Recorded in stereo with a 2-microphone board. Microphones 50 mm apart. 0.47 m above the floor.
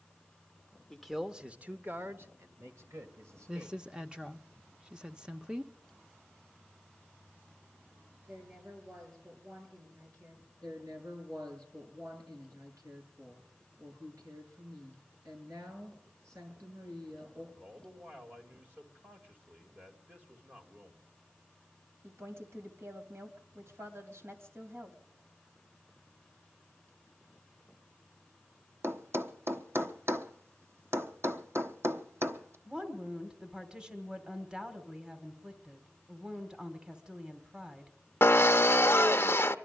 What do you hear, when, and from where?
0.9 s a man speaking: 5° left (ahead or behind), 0.9 m; by 3.8 s 75° right (ahead or behind), 2 m
3.5 s a woman speaking: 15° right (ahead or behind), 0.7 m
8.3 s a woman speaking: 85° right, 7.5 m
10.6 s a woman speaking: 75° right (ahead or behind), 7.5 m
17.6 s a man speaking: 35° right (ahead or behind), 2.5 m
22.0 s a woman speaking: 60° right (ahead or behind), 3 m
28.8 s a thud: 55° right (ahead or behind), 1.0 m
32.6 s a woman speaking: 20° right (ahead or behind), 1.5 m
38.2 s a drill: 50° left (ahead or behind), 0.6 m